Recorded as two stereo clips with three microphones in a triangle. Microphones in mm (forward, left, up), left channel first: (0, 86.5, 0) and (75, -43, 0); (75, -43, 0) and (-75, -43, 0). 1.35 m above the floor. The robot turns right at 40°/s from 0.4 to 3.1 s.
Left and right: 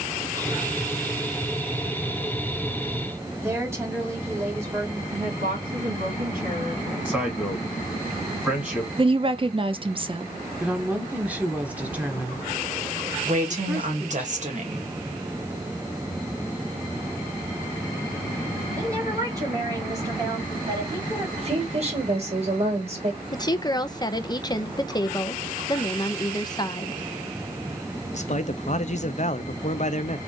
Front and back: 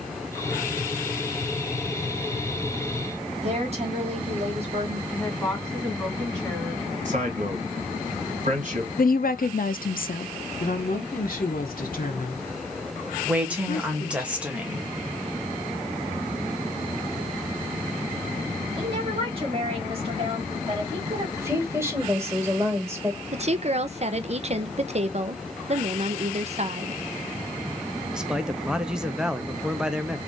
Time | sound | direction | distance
3.4 | a woman speaking | 135° right | 2.5 m
5.1 | a woman speaking | 85° right | 1.5 m
7.0 | a man speaking | 140° right | 2.5 m
9.0 | a woman speaking | 5° right | 0.5 m
10.6 | a woman speaking | 20° left | 1.1 m
13.2 | a woman speaking | 95° right | 1.5 m
18.8 | a woman speaking | 125° right | 2.5 m
21.4 | a woman speaking | 105° right | 2 m
23.3 | a woman speaking | 170° left | 0.5 m
28.1 | a man speaking | 95° left | 0.7 m